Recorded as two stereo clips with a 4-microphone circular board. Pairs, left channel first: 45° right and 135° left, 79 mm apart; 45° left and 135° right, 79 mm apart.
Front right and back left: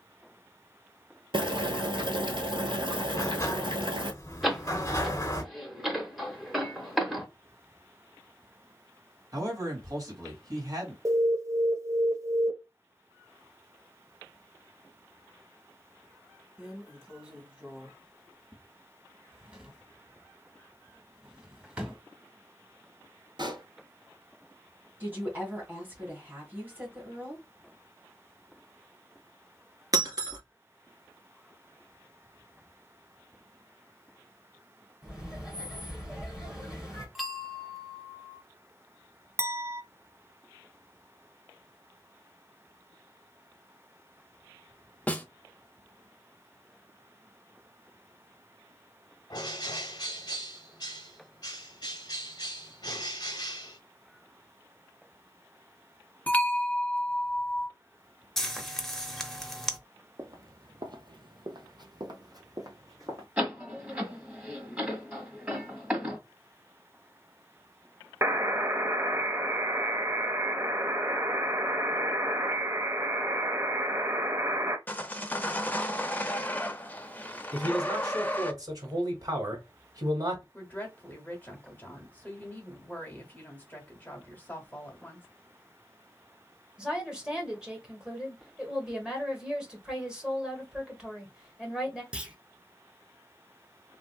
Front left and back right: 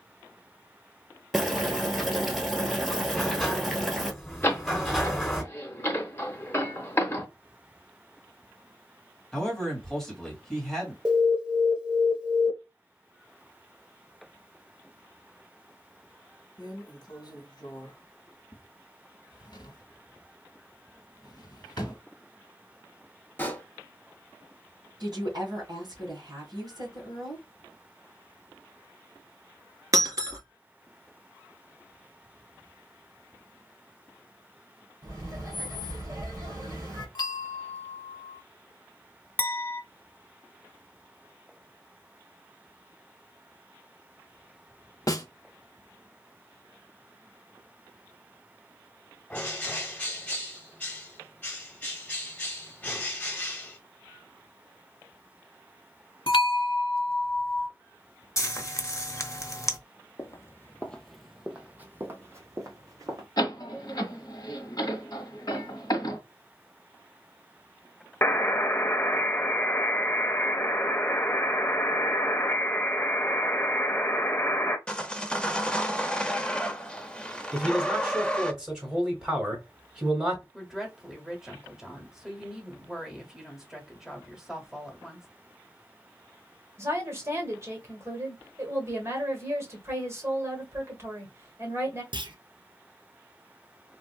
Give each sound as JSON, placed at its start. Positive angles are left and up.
{"t": 1.3, "sound": "boiling", "azimuth_deg": 140, "distance_m": 1.2}
{"t": 3.1, "sound": "a sliding door", "azimuth_deg": -40, "distance_m": 1.4}
{"t": 4.4, "sound": "a door slam", "azimuth_deg": 50, "distance_m": 1.0}
{"t": 9.3, "sound": "a man speaking", "azimuth_deg": 130, "distance_m": 2.0}
{"t": 11.1, "sound": "an alarm", "azimuth_deg": 155, "distance_m": 0.6}
{"t": 16.6, "sound": "a drawer", "azimuth_deg": 60, "distance_m": 1.2}
{"t": 23.4, "sound": "a pop", "azimuth_deg": 110, "distance_m": 1.0}
{"t": 25.0, "sound": "a woman speaking", "azimuth_deg": -160, "distance_m": 2.0}
{"t": 29.9, "sound": "breaking glass", "azimuth_deg": 175, "distance_m": 1.9}
{"t": 35.0, "sound": "laughter", "azimuth_deg": -145, "distance_m": 1.9}
{"t": 37.1, "sound": "a bell", "azimuth_deg": 45, "distance_m": 0.6}
{"t": 39.4, "sound": "a clink", "azimuth_deg": 100, "distance_m": 0.5}
{"t": 45.1, "sound": "a snare drum", "azimuth_deg": 20, "distance_m": 0.6}
{"t": 49.3, "sound": "a bird", "azimuth_deg": -25, "distance_m": 1.0}
{"t": 56.3, "sound": "a bell", "azimuth_deg": 25, "distance_m": 0.8}
{"t": 58.4, "sound": "frying", "azimuth_deg": 40, "distance_m": 0.8}
{"t": 60.2, "sound": "footsteps", "azimuth_deg": 90, "distance_m": 0.7}
{"t": 63.4, "sound": "a door slam", "azimuth_deg": 65, "distance_m": 1.3}
{"t": 68.2, "sound": "a buzzer", "azimuth_deg": 95, "distance_m": 0.6}
{"t": 74.9, "sound": "sawing", "azimuth_deg": -15, "distance_m": 0.5}
{"t": 77.5, "sound": "a man speaking", "azimuth_deg": 145, "distance_m": 1.9}
{"t": 80.5, "sound": "a woman speaking", "azimuth_deg": -65, "distance_m": 1.2}
{"t": 86.8, "sound": "a woman speaking", "azimuth_deg": -150, "distance_m": 1.5}
{"t": 92.1, "sound": "a clunk", "azimuth_deg": -150, "distance_m": 0.9}